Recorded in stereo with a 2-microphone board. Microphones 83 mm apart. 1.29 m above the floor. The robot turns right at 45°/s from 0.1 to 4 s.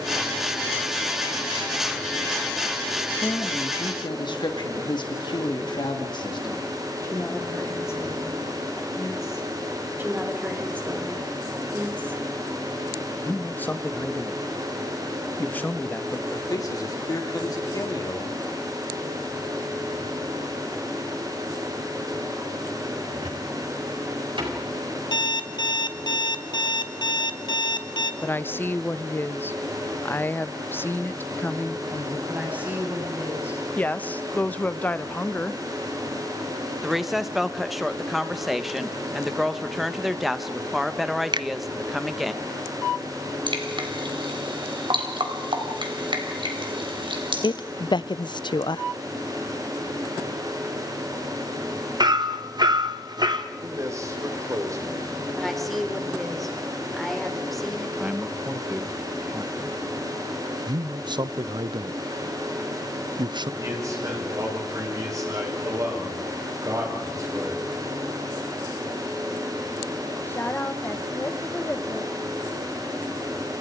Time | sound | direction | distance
3.1 | a woman speaking | 25° left | 2.5 m
7.0 | a woman speaking | 35° left (ahead or behind) | 7 m
10.0 | a woman speaking | 25° right (ahead or behind) | 4 m
13.2 | a man speaking | 20° left (ahead or behind) | 1.6 m
16.3 | a man speaking | 50° left (ahead or behind) | 4 m
23.1 | a cupboard door | 85° right | 6 m
25.1 | an alarm clock | 60° left (ahead or behind) | 1.5 m
28.2 | a woman speaking | 25° left (ahead or behind) | 0.8 m
32.3 | a woman speaking | 20° right (ahead or behind) | 9.5 m
33.8 | a woman speaking | 20° left (ahead or behind) | 1.0 m
36.8 | a woman speaking | centre (ahead or behind) | 1.4 m
41.3 | a finger snap | 65° right (ahead or behind) | 0.5 m
43.5 | dripping | 80° right | 3.5 m
47.4 | a woman speaking | 65° left (ahead or behind) | 0.6 m
52.0 | hammering | 55° right (ahead or behind) | 1.4 m
53.6 | a man speaking | 40° right (ahead or behind) | 4 m
55.4 | a woman speaking | centre (ahead or behind) | 4 m
58.0 | a man speaking | 15° right (ahead or behind) | 0.9 m
60.7 | a man speaking | 65° right (ahead or behind) | 0.5 m
63.6 | a man speaking | 45° right (ahead or behind) | 9 m
70.3 | a woman speaking | 25° left (ahead or behind) | 1.3 m